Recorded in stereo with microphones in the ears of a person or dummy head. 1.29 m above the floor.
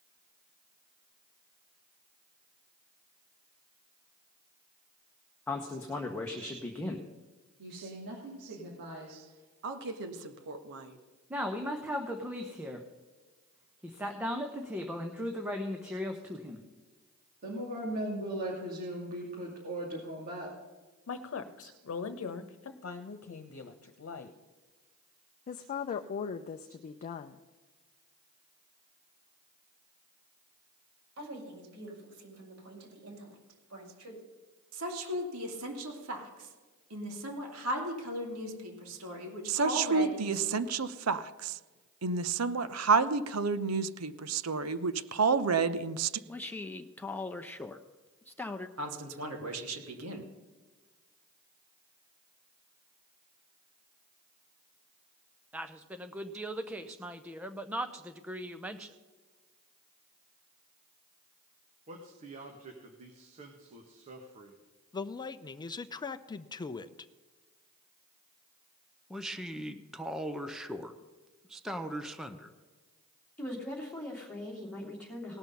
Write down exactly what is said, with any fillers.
Constance wondered where she should begin. You say nothing signifies. I'll give him some port wine. Now, we must have the police here. He sat down at the table and drew the writing materials to him. Some of our men will, I presume, be put hors de combat. My clerks, Roland York, and finally came the electric light. His father ordered this to be done. Everything is beautiful seen from the point of the intellect, or as truth. Such were the essential facts in the somewhat highly colored newspaper story which Such Paul were the essential facts in the somewhat highly colored newspaper story which Paul read in stu- Was she tall or short? Stout or... Constance wondered where she should begin. That has been a good deal the case, my dear, but not to the degree you mention. What's the object of these senseless suffering? The lightning is attracted to it. Was she tall or short? Stout or slender? He was dreadfully afraid he might return to home.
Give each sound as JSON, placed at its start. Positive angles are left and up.
{"t": 5.5, "sound": "a man speaking", "side_deg": 5, "distance_m": 1.0}
{"t": 7.6, "sound": "a woman speaking", "side_deg": -65, "distance_m": 2.5}
{"t": 9.6, "sound": "a woman speaking", "side_deg": -70, "distance_m": 1.4}
{"t": 11.3, "sound": "a man speaking", "side_deg": -10, "distance_m": 0.9}
{"t": 17.4, "sound": "a woman speaking", "side_deg": -50, "distance_m": 2.5}
{"t": 21.1, "sound": "a woman speaking", "side_deg": 75, "distance_m": 1.0}
{"t": 22.8, "sound": "a woman speaking", "side_deg": 70, "distance_m": 1.1}
{"t": 25.5, "sound": "a woman speaking", "side_deg": 40, "distance_m": 0.6}
{"t": 31.2, "sound": "a woman speaking", "side_deg": -90, "distance_m": 5.0}
{"t": 34.7, "sound": "a woman speaking", "side_deg": -80, "distance_m": 3.0}
{"t": 39.5, "sound": "a woman speaking", "side_deg": -85, "distance_m": 0.8}
{"t": 46.3, "sound": "a man speaking", "side_deg": 10, "distance_m": 0.7}
{"t": 48.8, "sound": "a man speaking", "side_deg": -80, "distance_m": 2.5}
{"t": 55.5, "sound": "a woman speaking", "side_deg": -10, "distance_m": 0.6}
{"t": 61.9, "sound": "a man speaking", "side_deg": -40, "distance_m": 1.3}
{"t": 64.9, "sound": "a man speaking", "side_deg": 25, "distance_m": 0.5}
{"t": 69.1, "sound": "a man speaking", "side_deg": 0, "distance_m": 0.7}
{"t": 73.4, "sound": "a woman speaking", "side_deg": 5, "distance_m": 2.5}